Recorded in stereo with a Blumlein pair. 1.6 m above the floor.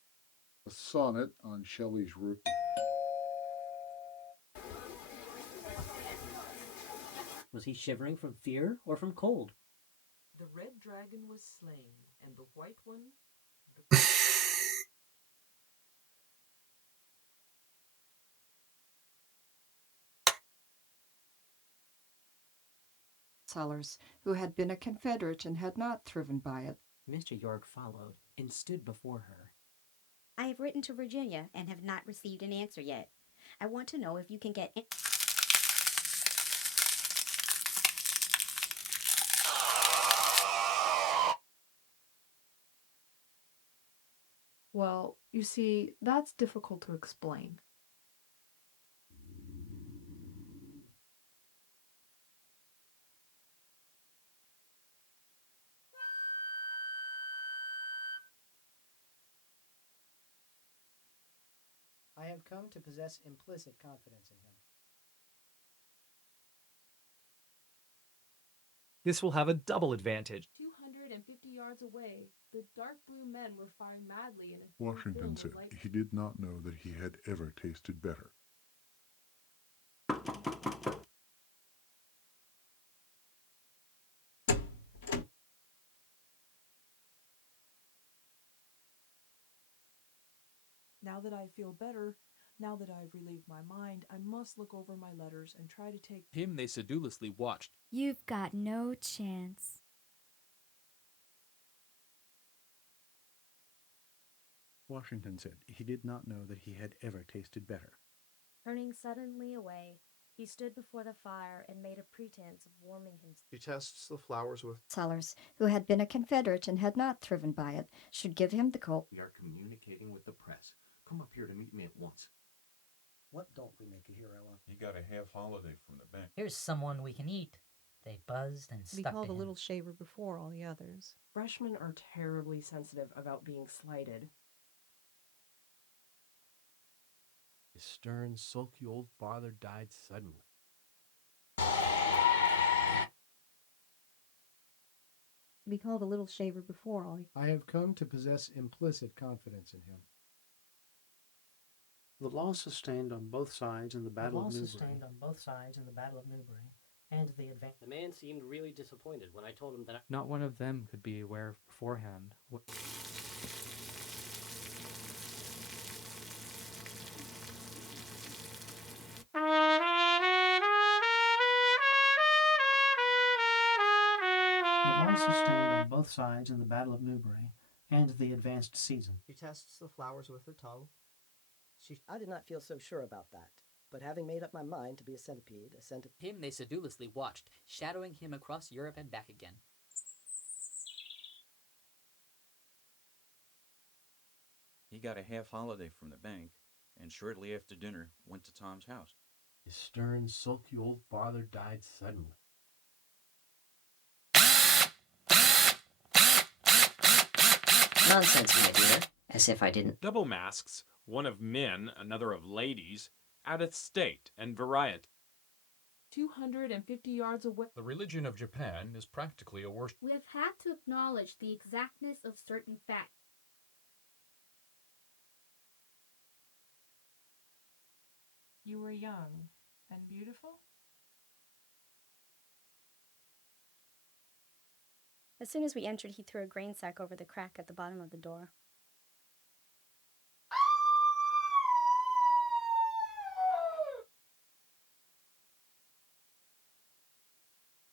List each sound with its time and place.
0.7 s a man speaking: 40° left, 1.0 m
2.5 s a doorbell: 50° left, 1.6 m
4.5 s frying: 40° left, 1.2 m
7.5 s a man speaking: 40° left, 1.0 m
10.3 s a woman speaking: 60° left, 1.6 m
13.9 s breathing: 30° right, 0.8 m
20.3 s a clap: 10° right, 0.8 m
23.5 s a woman speaking: 10° right, 1.1 m
27.1 s a woman speaking: 55° left, 0.8 m
30.4 s a woman speaking: 40° left, 0.8 m
34.9 s a crack: 15° left, 0.7 m
39.4 s sawing: 30° right, 0.6 m
44.7 s a woman speaking: 55° left, 0.9 m
49.1 s snoring: 45° left, 1.6 m
55.9 s a flute: 60° left, 1.6 m
62.2 s a man speaking: 35° left, 1.3 m
69.0 s a man speaking: 10° right, 0.6 m
70.5 s a woman speaking: 70° left, 1.0 m
74.8 s a man speaking: 25° left, 0.7 m
80.1 s knocking: 10° left, 0.5 m
84.5 s a door slam: 55° left, 1.3 m
91.0 s a woman speaking: 50° left, 0.9 m
96.3 s a man speaking: 30° left, 0.6 m
97.9 s a woman speaking: 5° right, 0.6 m
104.9 s a man speaking: 25° left, 0.6 m
108.7 s a woman speaking: 40° left, 0.8 m
113.5 s a man speaking: 10° left, 1.1 m
114.9 s a woman speaking: 35° left, 0.7 m
119.1 s a man speaking: 65° left, 1.0 m
123.3 s a man speaking: 45° left, 1.5 m
124.7 s a man speaking: 50° left, 1.5 m
126.4 s a man speaking: 5° left, 1.3 m
128.9 s a woman speaking: 25° right, 0.6 m
131.3 s a woman speaking: 60° left, 0.8 m
137.8 s a man speaking: 40° right, 0.6 m
141.6 s a shout: 60° left, 1.5 m
145.7 s a woman speaking: 15° left, 0.7 m
147.3 s a man speaking: 55° left, 0.6 m
152.2 s a man speaking: 40° left, 1.1 m
154.2 s a man speaking: 55° left, 1.6 m
157.8 s a man speaking: 40° left, 1.2 m
160.1 s a man speaking: 30° left, 0.7 m
162.7 s boiling: straight ahead, 0.8 m
169.3 s a trumpet: 5° left, 0.6 m
174.8 s a man speaking: 55° left, 1.7 m
179.3 s a man speaking: straight ahead, 1.2 m
182.1 s a man speaking: 5° left, 0.9 m
186.2 s a man speaking: 5° left, 1.1 m
189.9 s a bird: 30° left, 1.1 m
194.9 s a man speaking: 5° right, 0.9 m
199.7 s a man speaking: 45° left, 1.5 m
204.3 s a drill: 20° right, 0.7 m
208.1 s a man speaking: 55° left, 1.1 m
210.0 s a man speaking: 20° left, 0.8 m
216.1 s a woman speaking: 55° left, 0.9 m
217.8 s a man speaking: 10° left, 1.3 m
220.0 s a woman speaking: 65° left, 0.6 m
228.7 s a woman speaking: 55° left, 1.7 m
235.4 s a woman speaking: 10° right, 0.6 m
240.5 s a scream: 5° left, 1.1 m